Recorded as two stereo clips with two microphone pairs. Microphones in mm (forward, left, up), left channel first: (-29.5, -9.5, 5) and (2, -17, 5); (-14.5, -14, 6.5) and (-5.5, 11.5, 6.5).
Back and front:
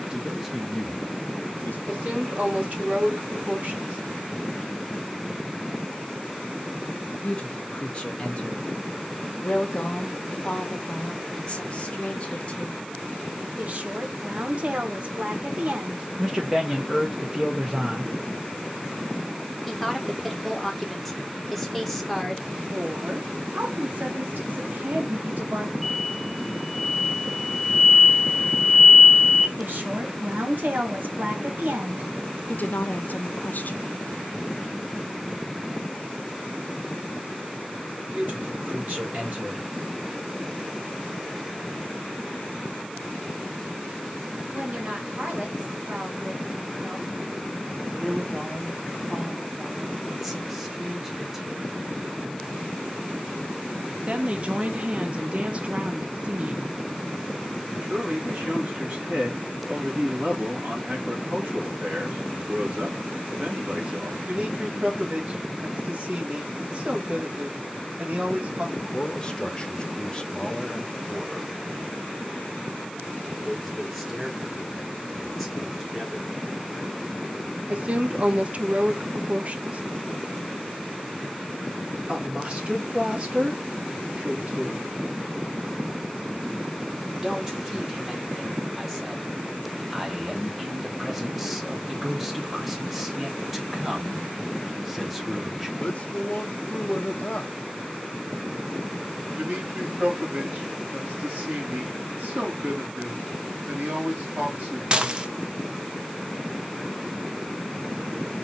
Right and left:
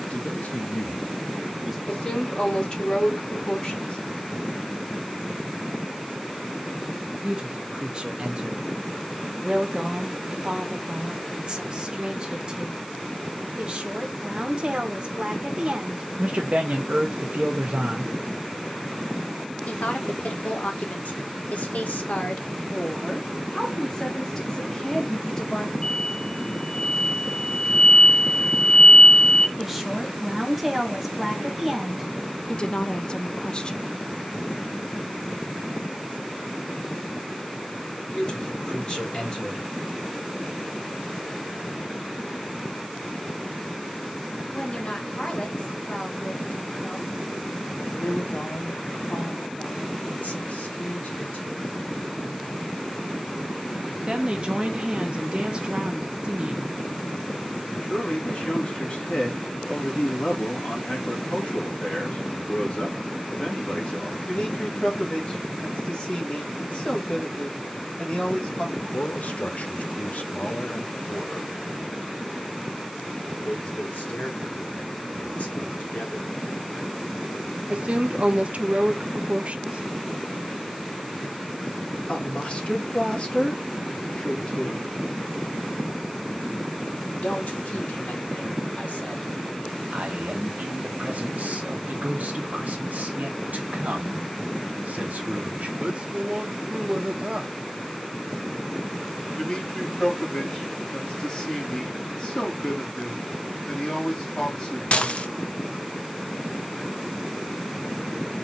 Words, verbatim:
Assumed almost heroic proportions. Beautiful creature entered. Well done, Father God, and some stranger too. His short brown tail was black at the end. Mister Benyon urged the fielders on. He thought of the pitiful occupant, his face scarred. Or how from seven sticks of candy eat a bargain? His short brown tail was black at the end. He did not answer my question. Beautiful creature entered. When they're not harlots, growled Lieutenant Crow. Will dawn, Father God, and some stranger too. Then they joined hands and danced round it, singing. Surely this youngster's head will only be level on agricultural affairs when he grows up, if anybody's are. Dmitri Prokofitch comes to see me. It's so good of him. And he always talks. The coral structures grew smaller and poorer. The ladies both stared for a minute, then smiled together. Assumed almost heroic proportions. A mustard plaster? Shrieked he. Don't feed him anything, I said. I am in the presence of the ghost of Christmas yet to come, said Scrooge. Let's go on through and attack. Dmitri Prokofitch comes to see me. It's so good of him. And he always talks of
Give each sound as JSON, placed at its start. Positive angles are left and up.
{"t": 0.1, "sound": "a man speaking", "azimuth_deg": -80, "distance_m": 1.2}
{"t": 1.9, "sound": "a woman speaking", "azimuth_deg": -55, "distance_m": 2.5}
{"t": 7.2, "sound": "a man speaking", "azimuth_deg": 120, "distance_m": 0.7}
{"t": 9.4, "sound": "a woman speaking", "azimuth_deg": 120, "distance_m": 1.1}
{"t": 13.6, "sound": "a woman speaking", "azimuth_deg": 25, "distance_m": 1.1}
{"t": 16.2, "sound": "a man speaking", "azimuth_deg": 65, "distance_m": 0.8}
{"t": 19.7, "sound": "a woman speaking", "azimuth_deg": -110, "distance_m": 1.3}
{"t": 22.7, "sound": "a woman speaking", "azimuth_deg": -45, "distance_m": 1.4}
{"t": 25.8, "sound": "an explosion", "azimuth_deg": -105, "distance_m": 1.1}
{"t": 29.6, "sound": "a woman speaking", "azimuth_deg": -15, "distance_m": 1.5}
{"t": 32.5, "sound": "a woman speaking", "azimuth_deg": -170, "distance_m": 0.5}
{"t": 38.1, "sound": "a man speaking", "azimuth_deg": -55, "distance_m": 2.5}
{"t": 44.5, "sound": "a woman speaking", "azimuth_deg": -60, "distance_m": 1.7}
{"t": 48.0, "sound": "a woman speaking", "azimuth_deg": -100, "distance_m": 1.5}
{"t": 54.1, "sound": "a woman speaking", "azimuth_deg": 25, "distance_m": 0.9}
{"t": 57.8, "sound": "a man speaking", "azimuth_deg": -70, "distance_m": 2.0}
{"t": 64.3, "sound": "a man speaking", "azimuth_deg": -65, "distance_m": 1.5}
{"t": 68.8, "sound": "a man speaking", "azimuth_deg": -130, "distance_m": 1.0}
{"t": 73.4, "sound": "a man speaking", "azimuth_deg": -100, "distance_m": 2.5}
{"t": 77.7, "sound": "a woman speaking", "azimuth_deg": 30, "distance_m": 0.6}
{"t": 82.1, "sound": "a woman speaking", "azimuth_deg": -70, "distance_m": 1.9}
{"t": 87.2, "sound": "a man speaking", "azimuth_deg": -90, "distance_m": 1.9}
{"t": 89.9, "sound": "a man speaking", "azimuth_deg": 70, "distance_m": 1.4}
{"t": 95.8, "sound": "a man speaking", "azimuth_deg": 120, "distance_m": 0.9}
{"t": 99.3, "sound": "a man speaking", "azimuth_deg": -50, "distance_m": 2.5}
{"t": 104.9, "sound": "dishes clattering", "azimuth_deg": -75, "distance_m": 0.6}